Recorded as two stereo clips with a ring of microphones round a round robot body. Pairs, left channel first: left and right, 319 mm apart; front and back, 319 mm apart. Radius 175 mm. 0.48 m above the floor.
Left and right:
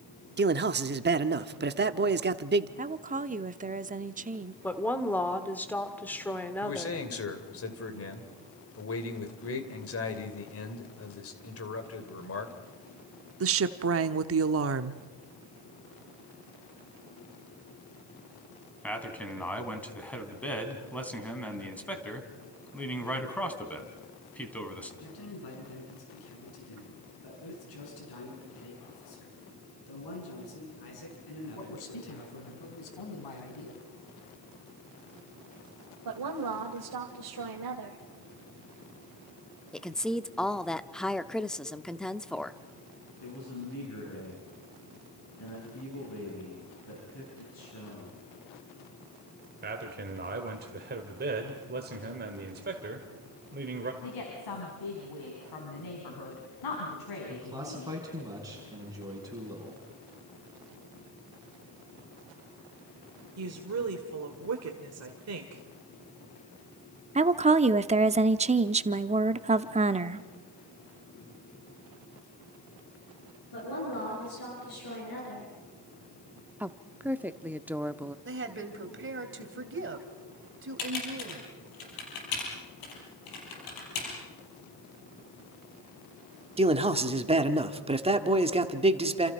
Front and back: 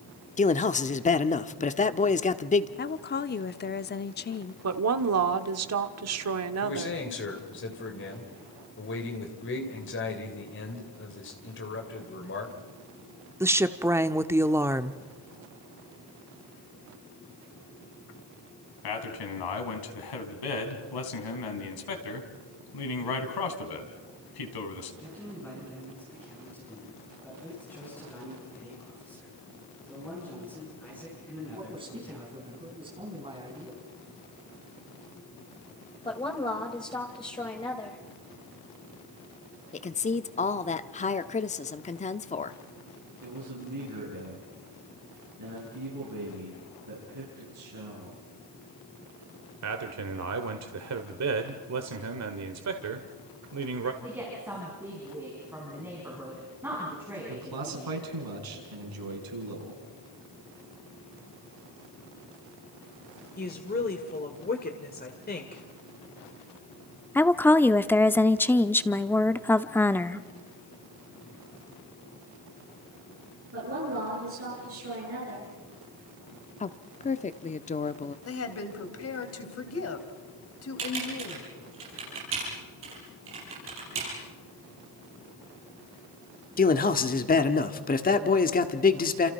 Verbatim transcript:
Stealing houses is bad enough, but if that boy has got the big... I will call you if there is any change. But one law does not destroy another. What we're saying, sir, said for again, awaiting with great anxiety the end of this interrupted remark. The ship rang with the alarm. Atherton and I went to the head of the bed, Lessingham and the inspector, leaning right across the bed, peeped over the... But one law does not destroy another. It concedes all that higher criticism contends for. It was a meager day, and a feeble baby that pipped its shell. Atherton and I went to the head of the bed, Lessingham and the inspector, leading right... We get some baby from the neighborhood, not on the trade. They classify too much and enjoy too little. He's really full of wickedness, I think. I will call you if there is any change, my word of honor. But one law does not destroy another. How perfectly adorable. They had been prepared to forgive, to endure. Stealing houses is bad enough, but if that boy has got the big dispatch...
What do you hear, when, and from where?
0.4 s a man speaking: 55° right, 0.9 m
2.8 s a woman speaking: 40° right, 0.9 m
4.6 s a woman speaking: 175° left, 1.4 m
6.6 s a man speaking: 50° left, 2.5 m
13.4 s a woman speaking: 100° right, 0.8 m
18.8 s a man speaking: 5° left, 3.5 m
25.0 s a man speaking: 85° left, 7 m
31.6 s a man speaking: 105° left, 4.5 m
36.0 s a woman speaking: 75° right, 2 m
39.7 s a woman speaking: 5° left, 0.7 m
43.2 s a man speaking: 135° left, 7 m
49.6 s a man speaking: 150° right, 1.6 m
54.0 s a woman speaking: 95° left, 5 m
57.3 s a man speaking: 170° right, 5.5 m
63.4 s a woman speaking: 60° right, 1.8 m
67.2 s a woman speaking: 70° right, 0.7 m
73.5 s a woman speaking: 125° left, 8.5 m
76.6 s a woman speaking: 15° right, 0.7 m
78.2 s a woman speaking: 40° right, 3 m
80.8 s typing on a keyboard: 125° left, 6 m
86.6 s a man speaking: 35° right, 1.4 m